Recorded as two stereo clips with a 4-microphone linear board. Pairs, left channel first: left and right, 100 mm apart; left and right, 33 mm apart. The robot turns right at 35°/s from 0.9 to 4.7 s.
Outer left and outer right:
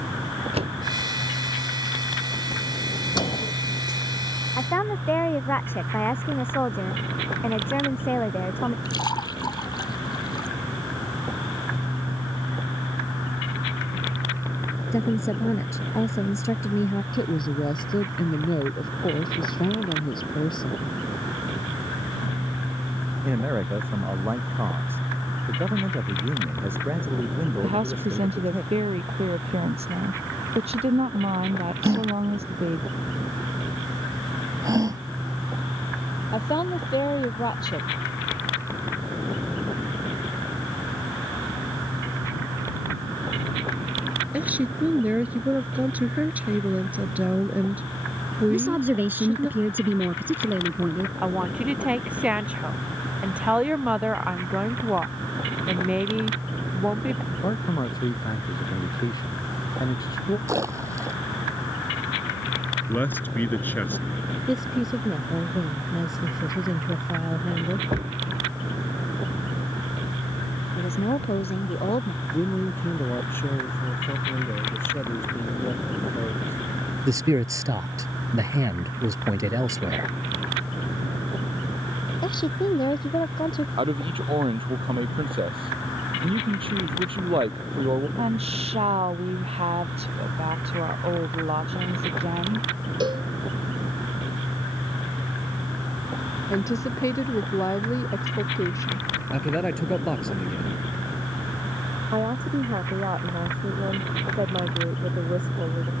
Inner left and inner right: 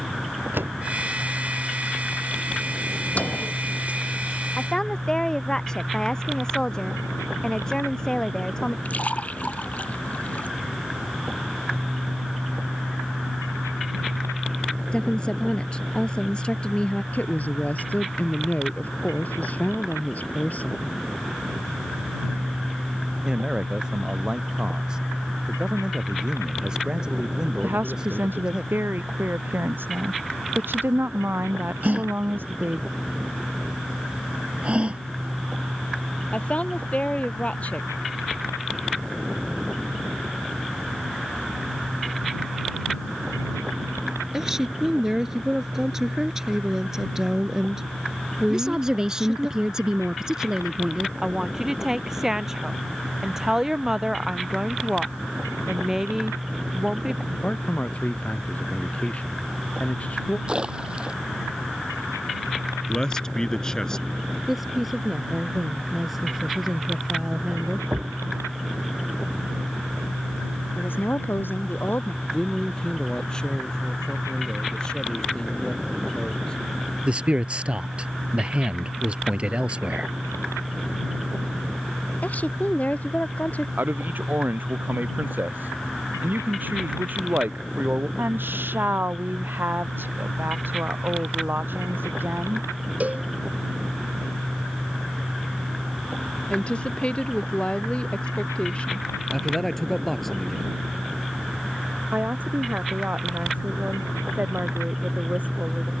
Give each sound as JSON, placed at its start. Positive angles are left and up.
{"t": 0.5, "sound": "a door slam", "side_deg": -80}
{"t": 3.1, "sound": "a microwave", "side_deg": 45}
{"t": 4.6, "sound": "a woman speaking", "side_deg": 25}
{"t": 8.8, "sound": "a splash", "side_deg": 45}
{"t": 14.9, "sound": "a woman speaking", "side_deg": 30}
{"t": 17.1, "sound": "a woman speaking", "side_deg": 50}
{"t": 23.2, "sound": "a man speaking", "side_deg": -20}
{"t": 27.6, "sound": "a woman speaking", "side_deg": -85}
{"t": 31.8, "sound": "a gasp", "side_deg": -35}
{"t": 36.3, "sound": "a woman speaking", "side_deg": 40}
{"t": 44.3, "sound": "a woman speaking", "side_deg": -15}
{"t": 48.5, "sound": "a woman speaking", "side_deg": -20}
{"t": 51.2, "sound": "a woman speaking", "side_deg": -10}
{"t": 57.3, "sound": "a man speaking", "side_deg": 40}
{"t": 60.5, "sound": "a splash", "side_deg": -30}
{"t": 62.9, "sound": "a man speaking", "side_deg": 20}
{"t": 64.5, "sound": "a woman speaking", "side_deg": -5}
{"t": 67.9, "sound": "a thud", "side_deg": -60}
{"t": 70.8, "sound": "a woman speaking", "side_deg": 80}
{"t": 72.2, "sound": "a man speaking", "side_deg": 20}
{"t": 77.0, "sound": "a man speaking", "side_deg": -35}
{"t": 82.2, "sound": "a woman speaking", "side_deg": 50}
{"t": 83.8, "sound": "a man speaking", "side_deg": -60}
{"t": 88.2, "sound": "a woman speaking", "side_deg": -85}
{"t": 93.0, "sound": "a cowbell", "side_deg": -50}
{"t": 96.5, "sound": "a woman speaking", "side_deg": 30}
{"t": 99.3, "sound": "a man speaking", "side_deg": 5}
{"t": 102.1, "sound": "a woman speaking", "side_deg": -50}